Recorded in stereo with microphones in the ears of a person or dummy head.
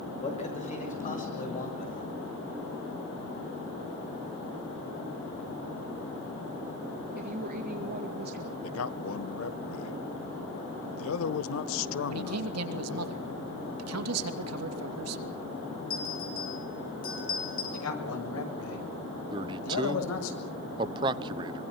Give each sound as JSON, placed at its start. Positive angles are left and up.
{"t": 0.2, "sound": "a man speaking", "side_deg": 25, "distance_m": 6.5}
{"t": 7.2, "sound": "a woman speaking", "side_deg": -55, "distance_m": 2.0}
{"t": 8.6, "sound": "a man speaking", "side_deg": 70, "distance_m": 1.3}
{"t": 12.1, "sound": "a man speaking", "side_deg": -85, "distance_m": 2.5}
{"t": 15.9, "sound": "a bell", "side_deg": 40, "distance_m": 7.5}
{"t": 17.7, "sound": "a man speaking", "side_deg": 80, "distance_m": 6.5}
{"t": 19.3, "sound": "a man speaking", "side_deg": -20, "distance_m": 0.7}